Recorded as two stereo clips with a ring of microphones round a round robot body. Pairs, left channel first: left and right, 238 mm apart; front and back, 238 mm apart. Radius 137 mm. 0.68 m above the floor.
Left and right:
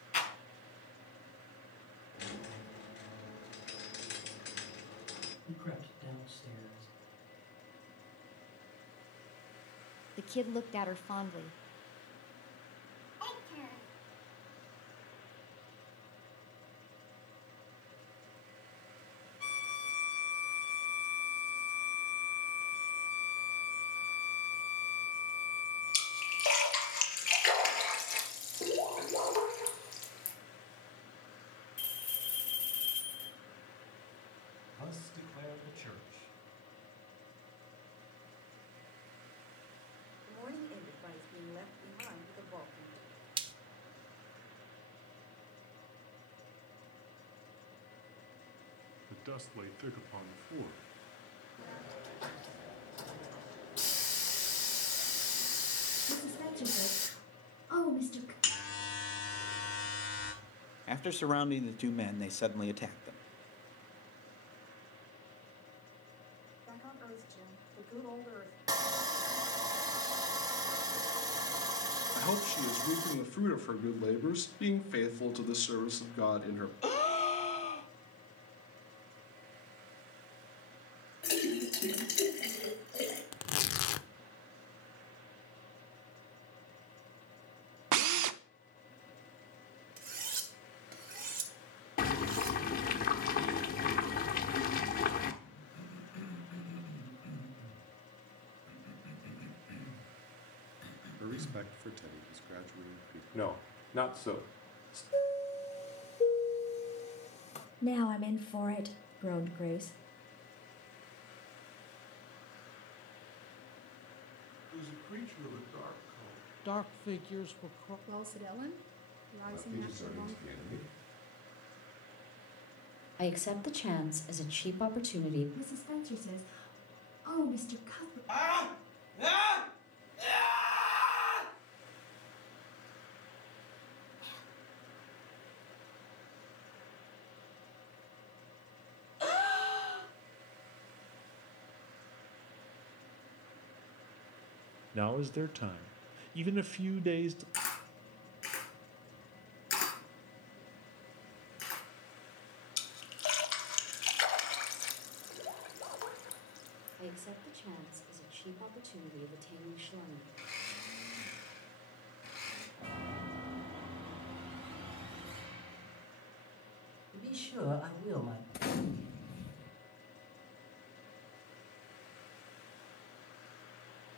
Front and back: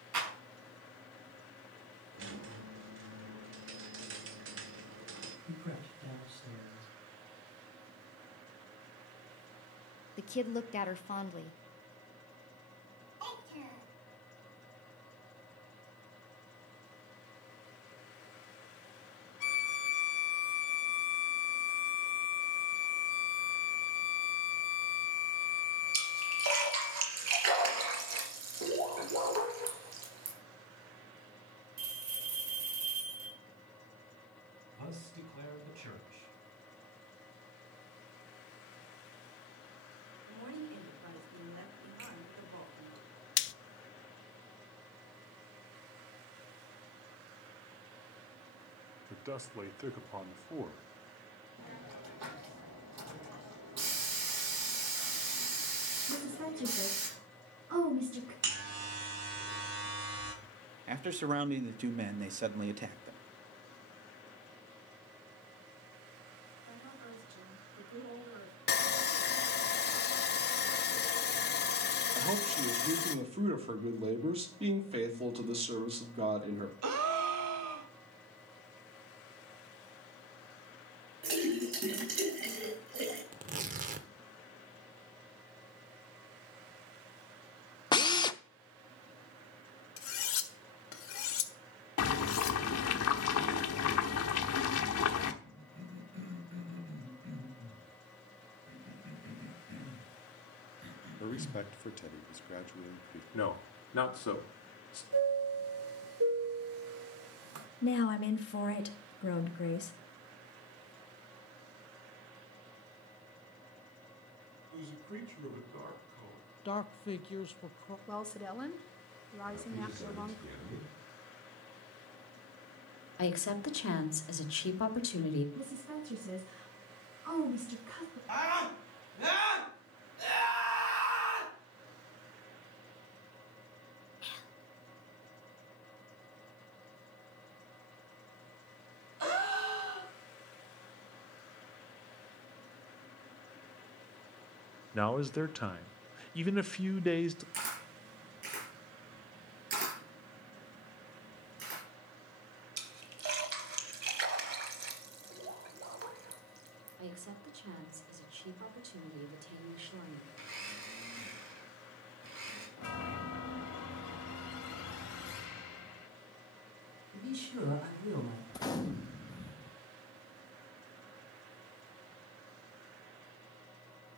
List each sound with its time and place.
0.1 s a clap: 150° left, 5.5 m
2.1 s a squeak: 135° left, 1.2 m
5.5 s a man speaking: 135° left, 6 m
10.2 s a woman speaking: 40° left, 0.7 m
13.2 s a child speaking: 175° left, 3.5 m
19.4 s a violin: 20° left, 1.3 m
25.9 s a splash: 145° left, 3.5 m
31.8 s a bell: 145° left, 3.5 m
34.8 s a man speaking: 165° left, 6 m
40.3 s a woman speaking: 170° right, 3 m
42.0 s a finger snap: 125° left, 7.5 m
43.4 s frying: 25° right, 0.5 m
49.1 s a man speaking: 105° right, 1.1 m
51.6 s a hiss: 150° left, 7.5 m
56.1 s a woman speaking: 140° left, 6.5 m
58.4 s a buzzer: 130° left, 6 m
60.9 s a man speaking: 140° left, 0.7 m
66.7 s a woman speaking: 165° left, 3.5 m
68.7 s sawing: 20° right, 1.1 m
72.2 s a man speaking: 115° left, 1.5 m
76.8 s a gasp: 155° left, 1.1 m
81.2 s a splash: 135° left, 4 m
83.3 s tearing paper: 120° left, 0.5 m
87.9 s a drill: 75° right, 0.6 m
90.0 s cutlery clinking: 30° right, 1.6 m
92.0 s boiling: 30° left, 1.0 m
95.4 s a cough: 110° left, 4 m
101.2 s a man speaking: 55° right, 1.0 m
103.3 s a man speaking: 20° left, 1.0 m
105.1 s a chime: 155° left, 1.5 m
107.8 s a woman speaking: 25° left, 1.0 m
114.7 s a man speaking: 130° left, 7.5 m
116.7 s a man speaking: 45° left, 0.6 m
118.1 s a woman speaking: 85° right, 1.2 m
119.5 s a man speaking: 160° left, 6 m
123.2 s a woman speaking: 30° left, 1.3 m
125.5 s a woman speaking: 145° left, 7.5 m
128.3 s a scream: 155° left, 4.5 m
134.2 s whispering: 15° left, 0.7 m
139.2 s a gasp: 155° left, 4.5 m
144.9 s a man speaking: 85° right, 0.5 m
147.5 s a camera shutter: 120° left, 7.5 m
152.8 s a splash: 125° left, 1.0 m
157.0 s a woman speaking: 150° right, 2.0 m
160.3 s a blender: 140° left, 4 m
162.8 s a chime: 20° right, 1.5 m
167.1 s a man speaking: 175° right, 4 m
168.5 s a gunshot: 65° left, 0.7 m